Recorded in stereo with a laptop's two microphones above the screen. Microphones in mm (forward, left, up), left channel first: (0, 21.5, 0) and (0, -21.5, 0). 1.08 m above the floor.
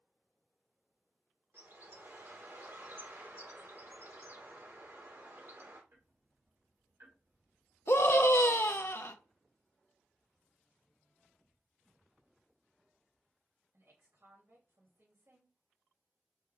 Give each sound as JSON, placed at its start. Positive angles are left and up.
{"t": 1.5, "sound": "a bird", "side_deg": -60, "distance_m": 1.2}
{"t": 5.9, "sound": "ticking", "side_deg": -55, "distance_m": 1.4}
{"t": 7.9, "sound": "a scream", "side_deg": 60, "distance_m": 0.6}
{"t": 13.7, "sound": "a woman speaking", "side_deg": -75, "distance_m": 2.0}